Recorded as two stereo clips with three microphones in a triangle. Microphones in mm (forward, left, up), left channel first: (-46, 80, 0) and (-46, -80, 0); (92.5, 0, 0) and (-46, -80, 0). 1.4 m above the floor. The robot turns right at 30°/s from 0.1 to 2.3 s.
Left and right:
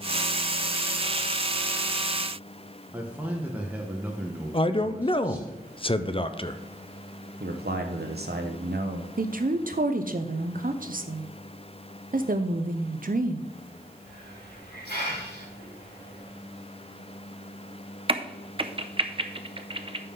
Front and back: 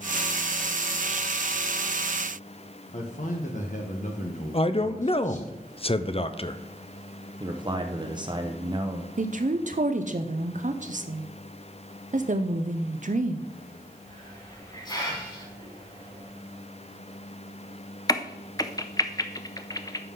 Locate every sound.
2.9 s a man speaking: 10° right, 1.1 m
4.5 s a man speaking: 55° left, 0.5 m
7.4 s a man speaking: 85° right, 0.9 m
9.2 s a woman speaking: 115° right, 0.6 m
14.1 s a hiss: 95° left, 3 m
18.1 s a crack: 40° right, 0.5 m